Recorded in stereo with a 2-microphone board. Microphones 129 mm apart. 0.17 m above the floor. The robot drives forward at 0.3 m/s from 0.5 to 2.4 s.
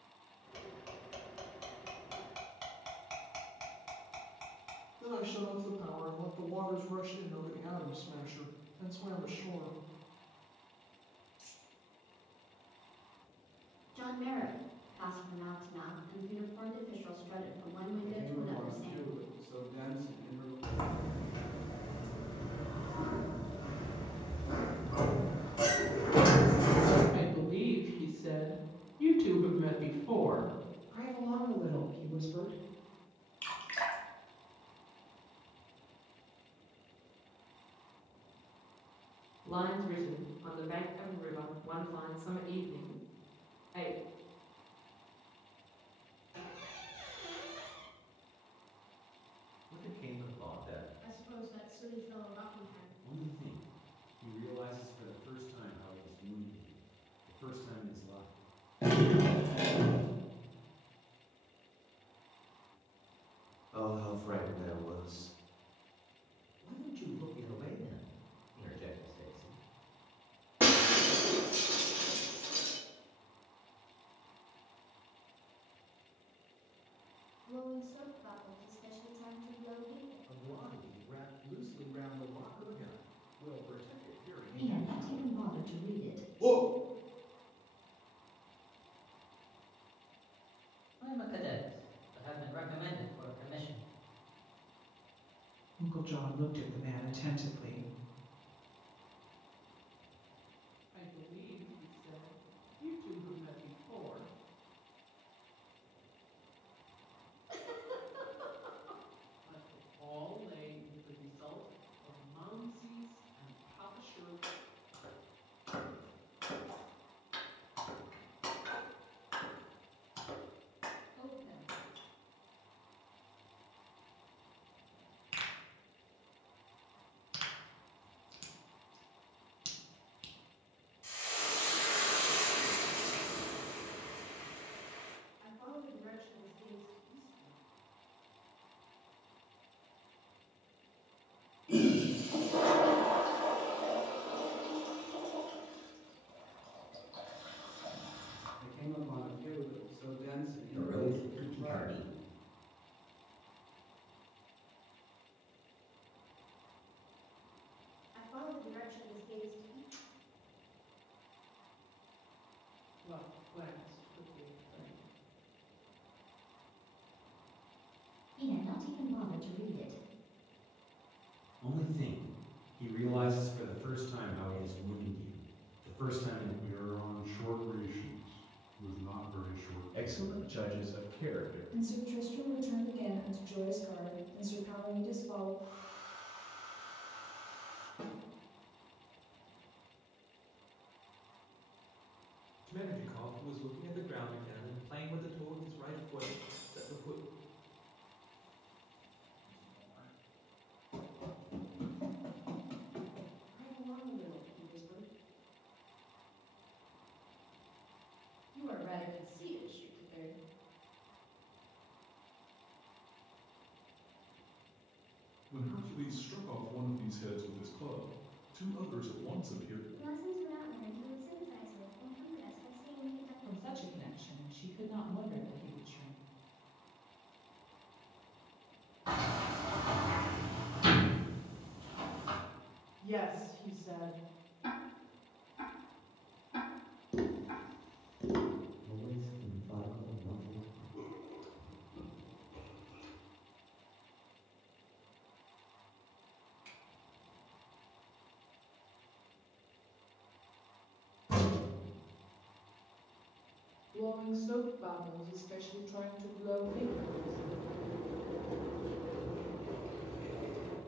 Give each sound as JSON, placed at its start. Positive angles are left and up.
{"t": 0.5, "sound": "cutlery clinking", "side_deg": 0, "distance_m": 1.3}
{"t": 5.0, "sound": "a woman speaking", "side_deg": 25, "distance_m": 1.1}
{"t": 11.4, "sound": "a dropped coin", "side_deg": 5, "distance_m": 1.6}
{"t": 13.9, "sound": "a woman speaking", "side_deg": 10, "distance_m": 1.7}
{"t": 18.0, "sound": "a man speaking", "side_deg": -20, "distance_m": 1.3}
{"t": 20.6, "sound": "a sliding door", "side_deg": 40, "distance_m": 0.6}
{"t": 27.1, "sound": "a woman speaking", "side_deg": -5, "distance_m": 1.1}
{"t": 30.9, "sound": "a woman speaking", "side_deg": 40, "distance_m": 1.4}
{"t": 33.4, "sound": "dripping", "side_deg": 10, "distance_m": 0.5}
{"t": 39.5, "sound": "a woman speaking", "side_deg": 20, "distance_m": 1.1}
{"t": 46.3, "sound": "a squeak", "side_deg": -15, "distance_m": 1.3}
{"t": 49.7, "sound": "a man speaking", "side_deg": 15, "distance_m": 1.1}
{"t": 51.0, "sound": "a woman speaking", "side_deg": 35, "distance_m": 2.0}
{"t": 53.0, "sound": "a man speaking", "side_deg": -25, "distance_m": 1.1}
{"t": 58.8, "sound": "dripping", "side_deg": 20, "distance_m": 0.8}
{"t": 63.7, "sound": "a man speaking", "side_deg": 0, "distance_m": 1.3}
{"t": 66.6, "sound": "a man speaking", "side_deg": 0, "distance_m": 1.5}
{"t": 70.6, "sound": "breaking glass", "side_deg": -20, "distance_m": 0.8}
{"t": 77.5, "sound": "a woman speaking", "side_deg": -30, "distance_m": 1.9}
{"t": 80.3, "sound": "a man speaking", "side_deg": 5, "distance_m": 1.2}
{"t": 84.6, "sound": "a woman speaking", "side_deg": 35, "distance_m": 1.5}
{"t": 86.4, "sound": "a shout", "side_deg": 0, "distance_m": 1.7}
{"t": 91.0, "sound": "a man speaking", "side_deg": 35, "distance_m": 1.9}
{"t": 95.8, "sound": "a woman speaking", "side_deg": 45, "distance_m": 1.6}
{"t": 100.9, "sound": "a woman speaking", "side_deg": 20, "distance_m": 1.5}
{"t": 107.5, "sound": "a giggle", "side_deg": -25, "distance_m": 0.6}
{"t": 109.5, "sound": "a woman speaking", "side_deg": -10, "distance_m": 2.0}
{"t": 114.4, "sound": "chopping", "side_deg": 20, "distance_m": 1.5}
{"t": 121.2, "sound": "a woman speaking", "side_deg": 35, "distance_m": 1.5}
{"t": 125.3, "sound": "a pop", "side_deg": -45, "distance_m": 0.8}
{"t": 131.0, "sound": "frying", "side_deg": 20, "distance_m": 0.7}
{"t": 135.4, "sound": "a woman speaking", "side_deg": 20, "distance_m": 1.7}
{"t": 141.7, "sound": "a toilet flushing", "side_deg": -20, "distance_m": 1.2}
{"t": 148.6, "sound": "a man speaking", "side_deg": -20, "distance_m": 2.0}
{"t": 150.7, "sound": "a man speaking", "side_deg": 20, "distance_m": 1.1}
{"t": 158.1, "sound": "a woman speaking", "side_deg": 15, "distance_m": 1.2}
{"t": 159.9, "sound": "a camera shutter", "side_deg": 55, "distance_m": 1.1}
{"t": 163.0, "sound": "a woman speaking", "side_deg": -20, "distance_m": 1.3}
{"t": 168.4, "sound": "a woman speaking", "side_deg": 40, "distance_m": 1.6}
{"t": 171.6, "sound": "a man speaking", "side_deg": 0, "distance_m": 1.6}
{"t": 176.6, "sound": "a man speaking", "side_deg": 30, "distance_m": 1.7}
{"t": 179.9, "sound": "a man speaking", "side_deg": -40, "distance_m": 1.6}
{"t": 181.7, "sound": "a woman speaking", "side_deg": 35, "distance_m": 1.3}
{"t": 185.6, "sound": "a hair dryer", "side_deg": 65, "distance_m": 1.0}
{"t": 188.0, "sound": "a snare drum", "side_deg": 10, "distance_m": 1.2}
{"t": 192.7, "sound": "a man speaking", "side_deg": 5, "distance_m": 1.7}
{"t": 196.2, "sound": "cutlery clinking", "side_deg": 15, "distance_m": 0.7}
{"t": 200.9, "sound": "running footsteps", "side_deg": 80, "distance_m": 0.8}
{"t": 203.5, "sound": "a woman speaking", "side_deg": 40, "distance_m": 1.7}
{"t": 208.5, "sound": "a woman speaking", "side_deg": -10, "distance_m": 1.4}
{"t": 215.5, "sound": "a man speaking", "side_deg": 10, "distance_m": 1.5}
{"t": 219.9, "sound": "a woman speaking", "side_deg": 10, "distance_m": 1.0}
{"t": 223.4, "sound": "a woman speaking", "side_deg": 5, "distance_m": 1.0}
{"t": 229.1, "sound": "a sliding door", "side_deg": -30, "distance_m": 1.1}
{"t": 233.0, "sound": "a woman speaking", "side_deg": 25, "distance_m": 1.0}
{"t": 234.6, "sound": "ticking", "side_deg": 45, "distance_m": 0.9}
{"t": 237.1, "sound": "tapping", "side_deg": 5, "distance_m": 0.6}
{"t": 238.8, "sound": "a man speaking", "side_deg": -20, "distance_m": 1.7}
{"t": 240.9, "sound": "writing", "side_deg": 55, "distance_m": 1.1}
{"t": 246.7, "sound": "a finger snap", "side_deg": -15, "distance_m": 1.8}
{"t": 251.3, "sound": "a crack", "side_deg": 25, "distance_m": 1.6}
{"t": 253.9, "sound": "a woman speaking", "side_deg": 5, "distance_m": 1.9}
{"t": 256.6, "sound": "boiling", "side_deg": -25, "distance_m": 1.2}